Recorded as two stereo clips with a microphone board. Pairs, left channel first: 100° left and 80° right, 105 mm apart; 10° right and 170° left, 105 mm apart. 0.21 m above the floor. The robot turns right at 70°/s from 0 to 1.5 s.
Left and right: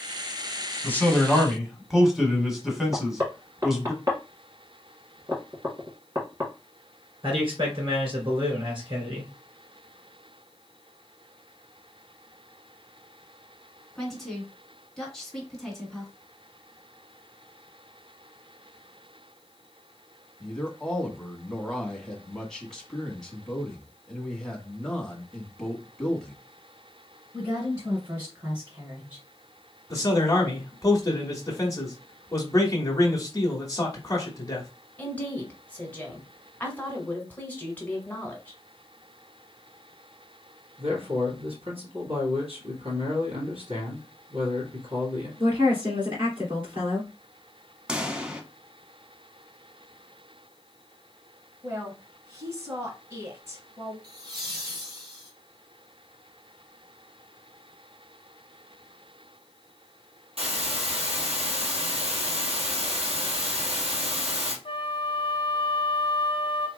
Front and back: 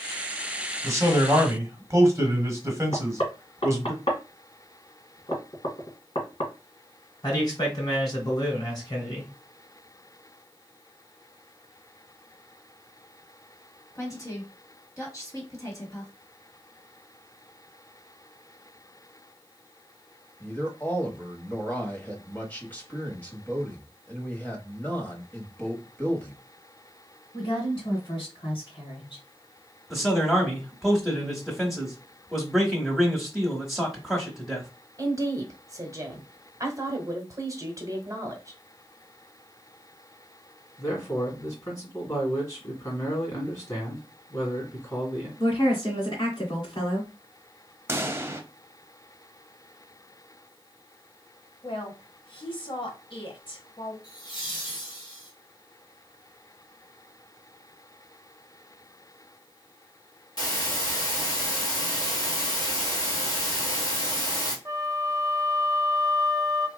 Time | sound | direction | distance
0.8 | a man speaking | 150° left | 1.3 m
2.9 | knocking | 25° right | 1.9 m
7.2 | a man speaking | 55° right | 2.5 m
13.9 | a woman speaking | 15° left | 1.7 m
20.4 | a man speaking | 30° left | 1.0 m
27.3 | a woman speaking | 40° right | 2 m
29.9 | a man speaking | 85° left | 1.1 m
35.0 | a woman speaking | 155° left | 1.3 m
40.8 | a man speaking | 70° right | 2.5 m
45.4 | a woman speaking | 50° right | 1.9 m
47.9 | a pop | 150° right | 0.6 m
51.6 | a woman speaking | 25° right | 1.6 m
54.0 | laughter | 40° right | 1.9 m
60.4 | a hiss | 60° right | 1.9 m
64.7 | a flute | 115° left | 0.5 m